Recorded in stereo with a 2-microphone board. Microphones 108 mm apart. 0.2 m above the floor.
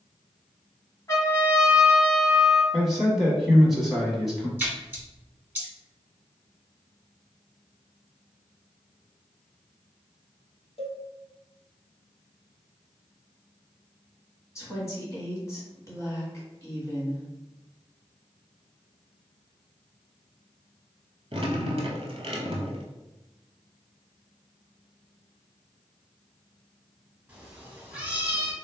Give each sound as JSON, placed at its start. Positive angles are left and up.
{"t": 1.1, "sound": "a trumpet", "side_deg": 30, "distance_m": 1.6}
{"t": 2.7, "sound": "a man speaking", "side_deg": 0, "distance_m": 1.1}
{"t": 4.6, "sound": "a splash", "side_deg": -15, "distance_m": 0.8}
{"t": 10.8, "sound": "a cowbell", "side_deg": 75, "distance_m": 0.9}
{"t": 14.6, "sound": "a woman speaking", "side_deg": 30, "distance_m": 1.7}
{"t": 21.3, "sound": "dripping", "side_deg": -60, "distance_m": 0.9}
{"t": 27.3, "sound": "a cat meowing", "side_deg": -10, "distance_m": 0.8}